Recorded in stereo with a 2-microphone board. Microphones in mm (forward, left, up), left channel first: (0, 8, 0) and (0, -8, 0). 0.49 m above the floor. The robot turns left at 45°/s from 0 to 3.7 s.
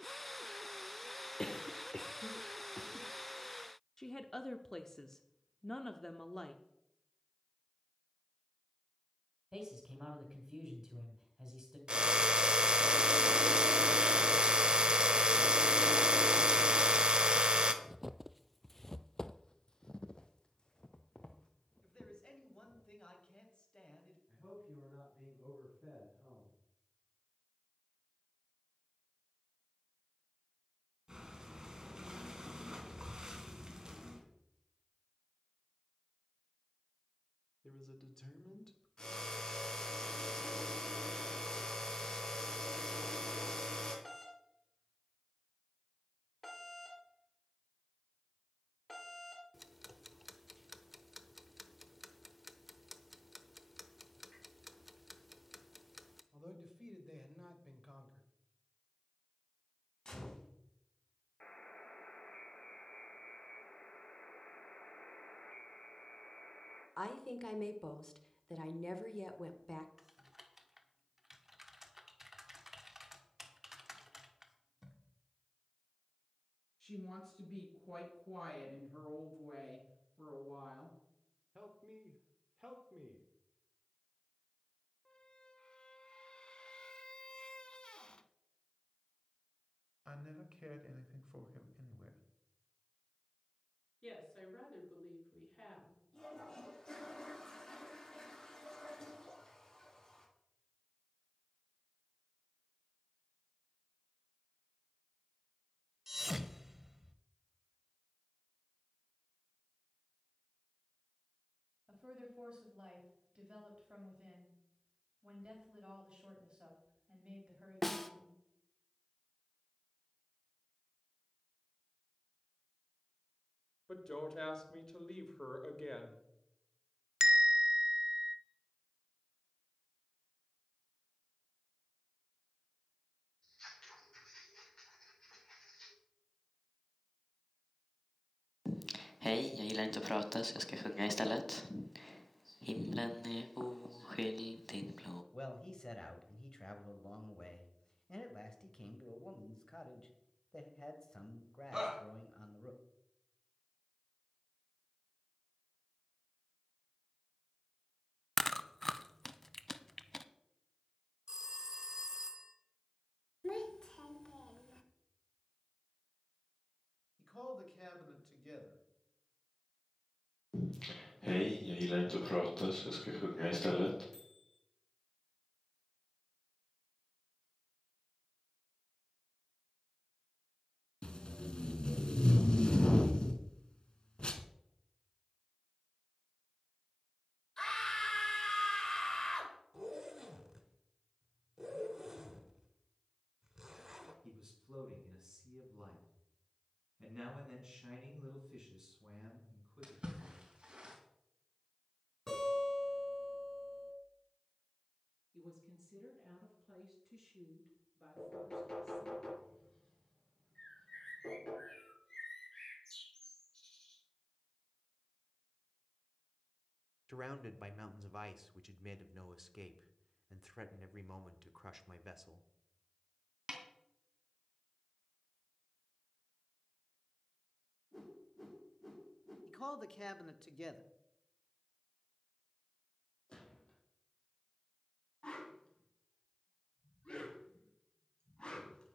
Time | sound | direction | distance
1.4 | a cough | 40° left (ahead or behind) | 1.0 m
4.0 | a woman speaking | 25° left (ahead or behind) | 0.7 m
9.5 | a man speaking | 35° right (ahead or behind) | 2.5 m
11.9 | a drill | 70° right (ahead or behind) | 1.0 m
17.8 | footsteps | 20° right (ahead or behind) | 0.7 m
21.8 | a man speaking | 70° left (ahead or behind) | 3 m
24.3 | a man speaking | 5° right (ahead or behind) | 4.5 m
31.1 | breathing | 45° right (ahead or behind) | 2.5 m
37.6 | a man speaking | 30° left (ahead or behind) | 1.8 m
39.0 | a drill | 50° left (ahead or behind) | 4.5 m
44.0 | a doorbell | 10° left (ahead or behind) | 1.7 m
49.5 | ticking | 5° right (ahead or behind) | 0.7 m
56.3 | a man speaking | 25° right (ahead or behind) | 2 m
60.0 | a gunshot | 45° left (ahead or behind) | 4 m
61.4 | a buzzer | 70° left (ahead or behind) | 2.5 m
67.0 | a woman speaking | 25° left (ahead or behind) | 1.2 m
70.0 | typing on a keyboard | 20° right (ahead or behind) | 1.2 m
76.8 | a woman speaking | 15° left (ahead or behind) | 7 m
81.5 | a man speaking | 45° right (ahead or behind) | 1.2 m
85.0 | a squeak | 60° left (ahead or behind) | 0.6 m
90.0 | a man speaking | 45° right (ahead or behind) | 1.8 m
94.0 | a woman speaking | 50° left (ahead or behind) | 6.5 m
96.1 | a toilet flushing | 40° left (ahead or behind) | 6.5 m
99.3 | a pop | 45° left (ahead or behind) | 7.5 m
106.1 | a thud | 15° right (ahead or behind) | 0.8 m
111.9 | a woman speaking | 70° right (ahead or behind) | 3.5 m
117.8 | a snare drum | 10° left (ahead or behind) | 1.1 m
123.9 | a woman speaking | 35° left (ahead or behind) | 1.9 m
127.2 | a bell | 40° right (ahead or behind) | 0.8 m
133.4 | scissors | 35° left (ahead or behind) | 7 m
138.7 | singing | 5° left (ahead or behind) | 0.9 m
145.3 | a man speaking | 40° left (ahead or behind) | 1.9 m
151.7 | a shout | 35° right (ahead or behind) | 4.5 m
158.4 | chewing | 20° left (ahead or behind) | 0.6 m
161.3 | a phone ringing | 45° right (ahead or behind) | 1.8 m
163.4 | a child speaking | 45° left (ahead or behind) | 1.5 m
167.2 | a man speaking | 20° left (ahead or behind) | 3 m
170.5 | singing | 35° left (ahead or behind) | 5.5 m
174.1 | a microwave | 25° left (ahead or behind) | 2 m
181.0 | tape being pulled | 70° left (ahead or behind) | 1.2 m
187.6 | a scream | 30° left (ahead or behind) | 2 m
189.7 | a zipper | 30° right (ahead or behind) | 1.5 m
194.2 | a man speaking | 35° right (ahead or behind) | 5 m
199.8 | a splash | 75° right (ahead or behind) | 3.5 m
202.3 | a guitar | 20° left (ahead or behind) | 6.5 m
205.3 | a woman speaking | 15° right (ahead or behind) | 7.5 m
208.2 | knocking | 45° left (ahead or behind) | 6 m
210.6 | a bird | 40° left (ahead or behind) | 7 m
217.1 | a man speaking | 20° right (ahead or behind) | 1.0 m
223.5 | a snare drum | 50° right (ahead or behind) | 3 m
227.9 | a whoosh | 10° left (ahead or behind) | 6.5 m
229.5 | a man speaking | 25° left (ahead or behind) | 0.8 m
233.3 | a gunshot | 60° left (ahead or behind) | 4.5 m
235.2 | a whoosh | 75° left (ahead or behind) | 2.5 m